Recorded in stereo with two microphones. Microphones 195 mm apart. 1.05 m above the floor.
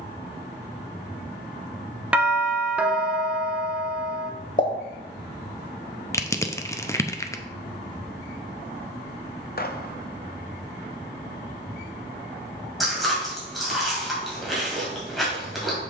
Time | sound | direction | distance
2.1 | a doorbell | 5° right (ahead or behind) | 0.6 m
4.6 | a pop | 45° left (ahead or behind) | 1.1 m
6.1 | crushing | 15° left (ahead or behind) | 0.5 m
9.6 | a gunshot | 50° left (ahead or behind) | 0.5 m
12.8 | chewing | centre (ahead or behind) | 2.5 m